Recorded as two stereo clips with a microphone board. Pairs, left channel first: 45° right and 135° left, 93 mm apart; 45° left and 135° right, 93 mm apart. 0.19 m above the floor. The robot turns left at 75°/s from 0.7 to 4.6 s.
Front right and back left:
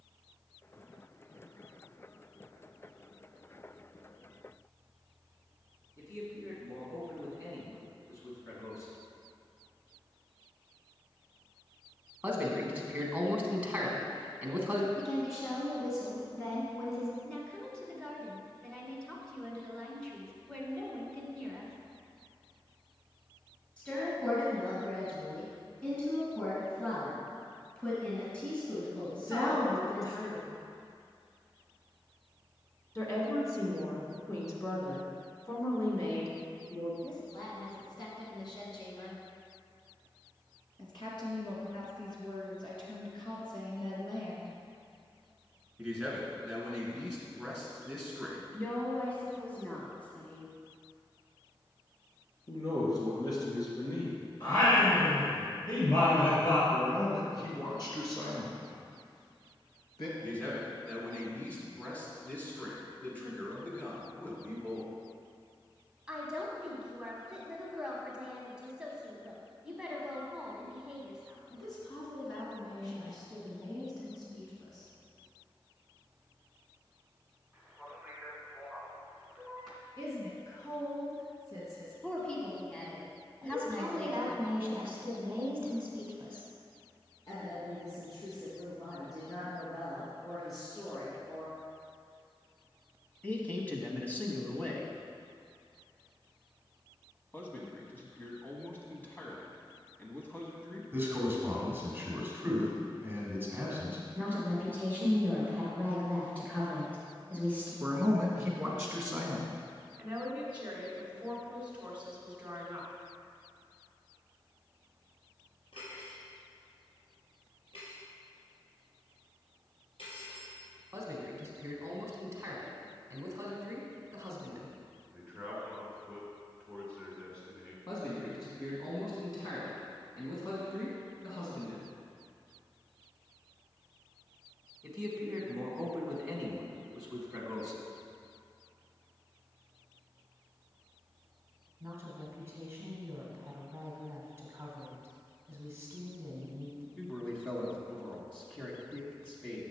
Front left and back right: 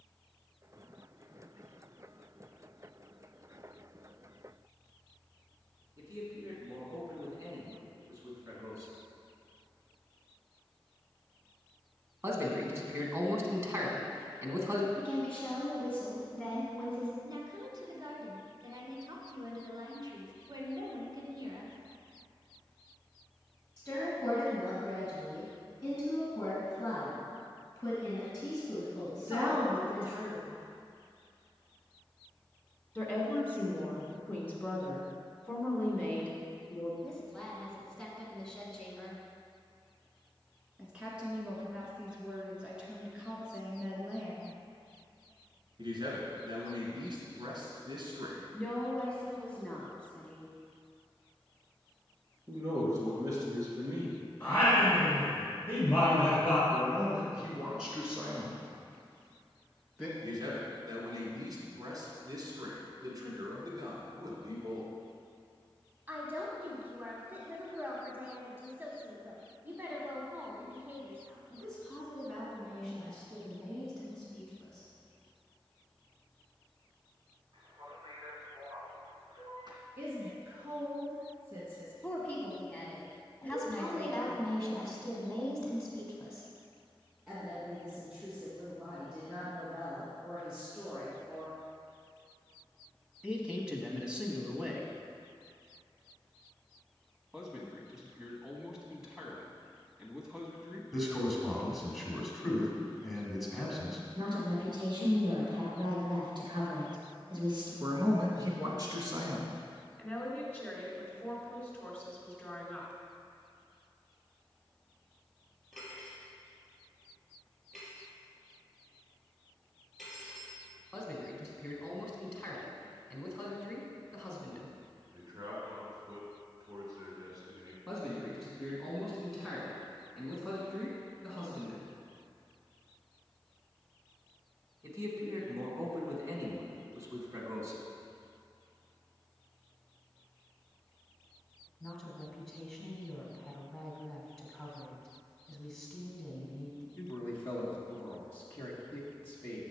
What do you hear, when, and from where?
6.0 s a man speaking: 90° right, 2.5 m
12.2 s a man speaking: 165° right, 1.2 m
15.0 s a woman speaking: 20° right, 1.4 m
17.2 s a woman speaking: 125° right, 1.6 m
23.8 s a woman speaking: 5° left, 1.9 m
29.2 s a woman speaking: 75° right, 2 m
33.0 s a woman speaking: 10° right, 1.6 m
37.0 s a woman speaking: 40° right, 1.9 m
40.8 s a woman speaking: 55° right, 2 m
45.8 s a man speaking: 130° right, 2.5 m
48.5 s a woman speaking: 10° right, 1.2 m
52.5 s a man speaking: 85° right, 2.5 m
54.4 s singing: 15° right, 2.5 m
56.7 s a man speaking: 55° right, 2.5 m
60.2 s a man speaking: 110° right, 1.9 m
66.1 s a woman speaking: 155° right, 1.1 m
71.5 s a woman speaking: 40° right, 2 m
77.5 s a man speaking: 130° right, 2.5 m
80.0 s a woman speaking: 80° right, 1.6 m
82.0 s a woman speaking: 5° left, 1.4 m
83.4 s a woman speaking: 90° left, 1.4 m
87.3 s a woman speaking: 55° right, 2.0 m
93.2 s a man speaking: 75° right, 1.0 m
97.3 s a man speaking: 65° right, 1.2 m
100.9 s a man speaking: 135° left, 1.4 m
104.2 s a woman speaking: 115° right, 2.5 m
107.8 s a man speaking: 150° right, 1.7 m
110.0 s a woman speaking: 85° left, 1.4 m
115.7 s cutlery clinking: 45° right, 2.5 m
120.9 s a man speaking: 115° left, 1.3 m
125.1 s a man speaking: 115° right, 2.0 m
127.9 s a man speaking: 40° right, 1.5 m
134.8 s a man speaking: 150° right, 1.4 m
141.8 s a woman speaking: 120° left, 1.5 m
147.0 s a man speaking: 20° left, 1.1 m